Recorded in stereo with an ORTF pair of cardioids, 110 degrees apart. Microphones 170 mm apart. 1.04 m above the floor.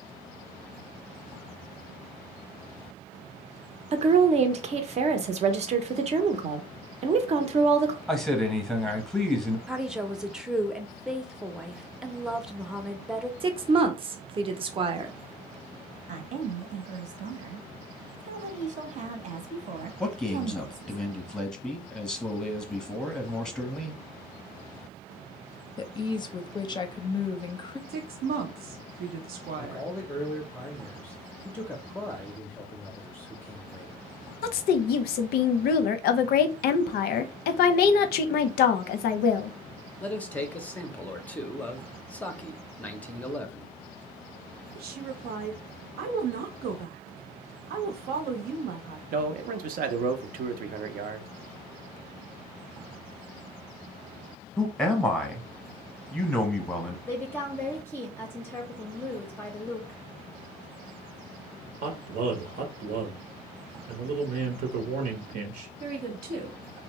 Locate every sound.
3.9 s a woman speaking: 40° right, 0.7 m
8.1 s a man speaking: straight ahead, 0.9 m
9.7 s a woman speaking: 5° right, 0.6 m
13.4 s a woman speaking: 35° right, 0.6 m
16.1 s a woman speaking: 50° right, 0.9 m
20.0 s a man speaking: 5° left, 1.0 m
25.8 s a woman speaking: 25° left, 0.6 m
27.9 s a woman speaking: 65° right, 0.6 m
29.6 s a man speaking: 10° left, 0.6 m
34.4 s a woman speaking: 65° left, 0.5 m
40.0 s a man speaking: 10° left, 0.6 m
44.8 s a woman speaking: 65° right, 0.8 m
49.1 s a man speaking: 60° right, 0.6 m
54.6 s a man speaking: 5° left, 0.9 m
57.1 s a woman speaking: 15° left, 0.6 m
61.8 s a man speaking: 60° right, 0.8 m
65.8 s a woman speaking: 65° right, 1.0 m